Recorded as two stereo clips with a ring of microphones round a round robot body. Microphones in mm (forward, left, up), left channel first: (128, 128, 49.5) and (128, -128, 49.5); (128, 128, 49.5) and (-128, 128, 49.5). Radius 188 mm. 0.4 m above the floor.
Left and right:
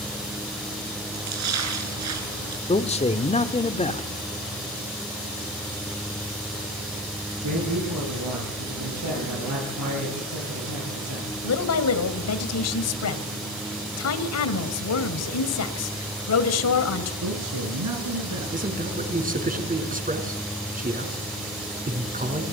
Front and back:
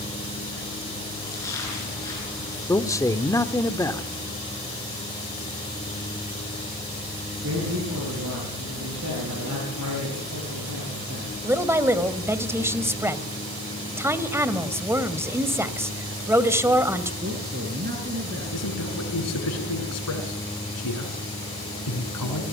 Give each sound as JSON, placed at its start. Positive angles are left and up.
{"t": 1.1, "sound": "a splash", "azimuth_deg": -80, "distance_m": 5.5}
{"t": 2.7, "sound": "a man speaking", "azimuth_deg": 65, "distance_m": 1.5}
{"t": 7.4, "sound": "a man speaking", "azimuth_deg": -130, "distance_m": 8.0}
{"t": 11.4, "sound": "a woman speaking", "azimuth_deg": 100, "distance_m": 2.5}
{"t": 17.2, "sound": "a man speaking", "azimuth_deg": -115, "distance_m": 5.0}
{"t": 18.5, "sound": "a man speaking", "azimuth_deg": -35, "distance_m": 6.0}